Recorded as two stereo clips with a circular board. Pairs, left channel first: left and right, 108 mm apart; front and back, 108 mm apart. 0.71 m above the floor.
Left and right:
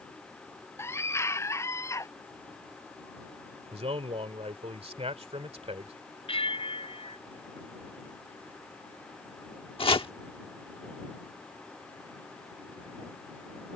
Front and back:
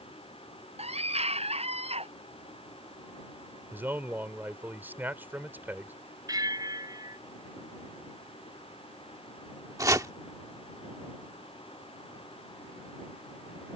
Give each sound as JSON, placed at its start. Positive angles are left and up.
{"t": 0.8, "sound": "a scream", "azimuth_deg": 160}
{"t": 3.7, "sound": "a man speaking", "azimuth_deg": -110}
{"t": 6.3, "sound": "a bell", "azimuth_deg": 125}
{"t": 9.8, "sound": "chopping", "azimuth_deg": 120}